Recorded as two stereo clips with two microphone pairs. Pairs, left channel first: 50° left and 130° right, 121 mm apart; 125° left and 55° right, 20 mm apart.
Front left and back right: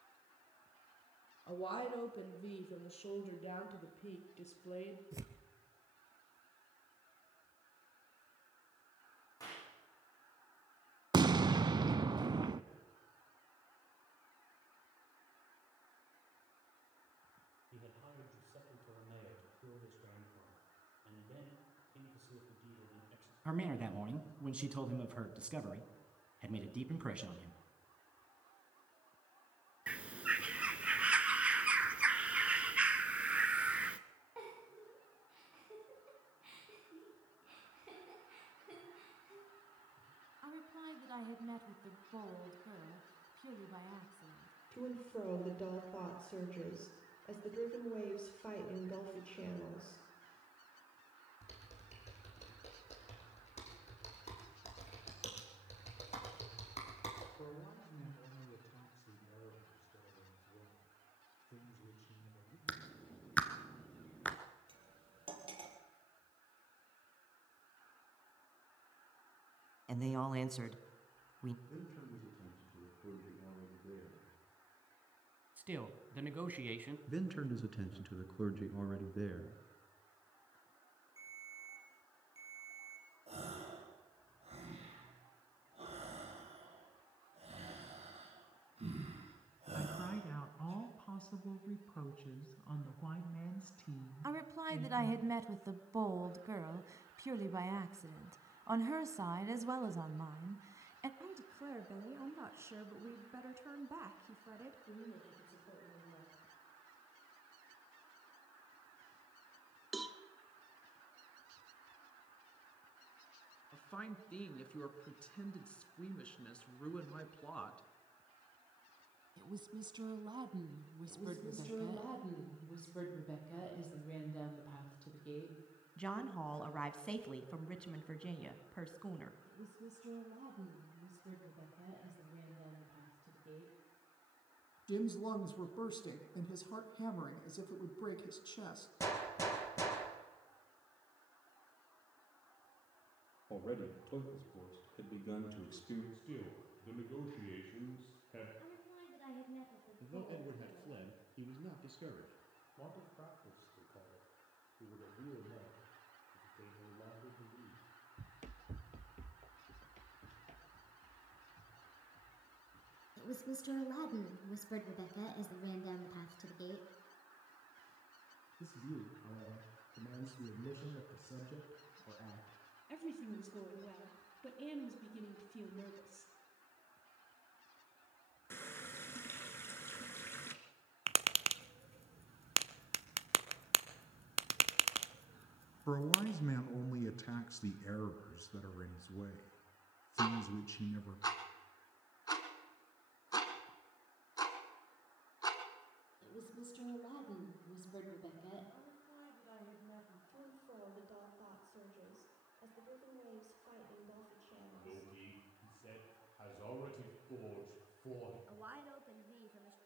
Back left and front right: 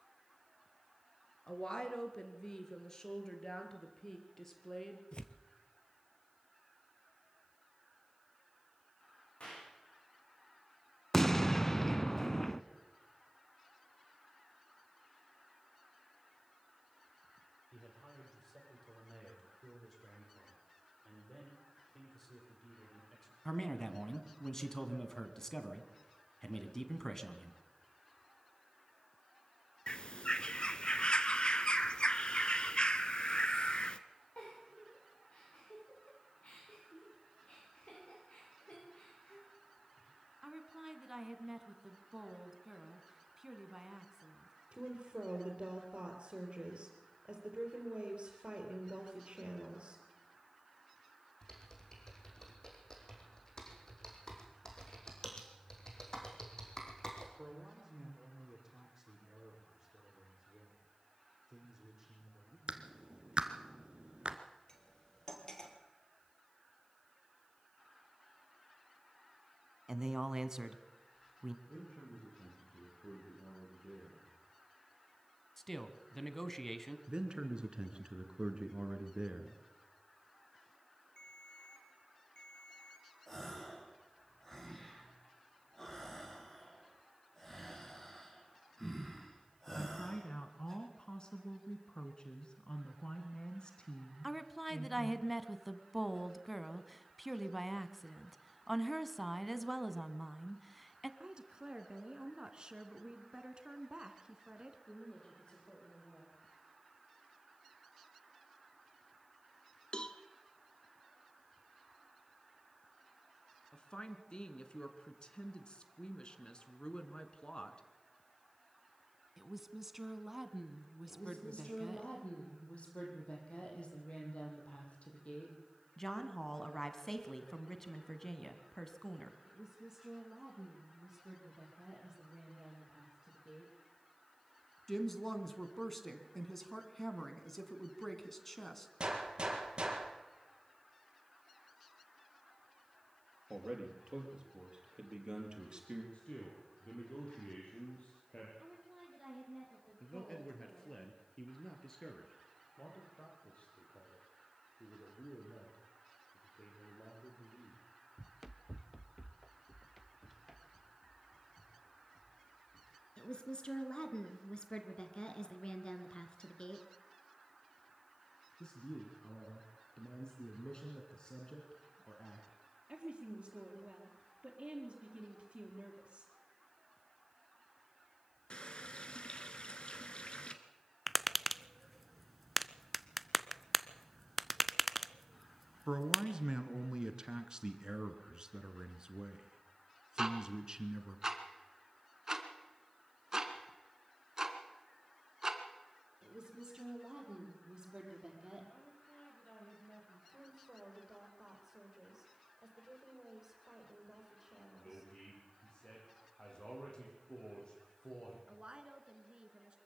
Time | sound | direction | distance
1.5 | a woman speaking | 90° left | 2.5 m
5.1 | tearing paper | 165° left | 1.0 m
9.4 | a clap | 110° left | 9 m
11.1 | an explosion | 165° right | 0.5 m
17.7 | a man speaking | 155° right | 7.5 m
23.4 | a man speaking | 160° left | 1.8 m
29.9 | a bird | 150° left | 0.9 m
34.4 | a giggle | 145° left | 9 m
40.4 | a woman speaking | 105° right | 2 m
44.7 | a woman speaking | 30° right | 3.5 m
51.4 | typing on a keyboard | 70° left | 4 m
57.4 | a man speaking | 20° left | 6 m
62.7 | a clap | 30° right | 1.6 m
64.7 | cutlery clinking | 175° right | 2.5 m
69.9 | a man speaking | 35° right | 1.2 m
71.7 | a man speaking | 135° left | 8 m
75.6 | a man speaking | straight behind | 1.3 m
77.1 | a man speaking | 40° right | 2.5 m
81.2 | a ringtone | 85° left | 3.5 m
83.3 | a gasp | 160° right | 5.5 m
89.7 | a woman speaking | 125° left | 1.4 m
94.2 | a woman speaking | 145° right | 1.1 m
101.2 | a woman speaking | 70° right | 2.0 m
104.9 | a woman speaking | 85° left | 6 m
109.9 | a cowbell | 140° left | 1.0 m
113.7 | a woman speaking | 125° left | 1.8 m
119.4 | a woman speaking | 120° right | 1.5 m
121.1 | a woman speaking | 130° left | 5.5 m
126.0 | a woman speaking | 115° left | 1.3 m
129.4 | a woman speaking | 130° right | 5.5 m
134.9 | a woman speaking | 60° left | 1.9 m
139.0 | a gunshot | 15° right | 3.5 m
143.5 | a man speaking | 5° right | 5 m
146.1 | a man speaking | 130° left | 4.5 m
148.6 | a woman speaking | 35° left | 4.5 m
150.0 | a man speaking | 165° right | 2.5 m
152.8 | a man speaking | 115° left | 4.5 m
158.2 | running footsteps | 125° right | 0.7 m
163.2 | a woman speaking | 100° left | 2 m
168.6 | a man speaking | 110° left | 2.5 m
172.9 | a woman speaking | 30° right | 3.5 m
178.5 | a running tap | 115° left | 1.5 m
181.1 | tapping | 140° right | 0.5 m
185.9 | a man speaking | 10° right | 1.7 m
190.2 | ticking | straight ahead | 2 m
196.2 | a woman speaking | straight ahead | 5.5 m
198.7 | a woman speaking | 110° left | 5.5 m
200.3 | a woman speaking | 120° right | 6 m
204.8 | a man speaking | 90° left | 9 m
208.5 | a woman speaking | 60° right | 2 m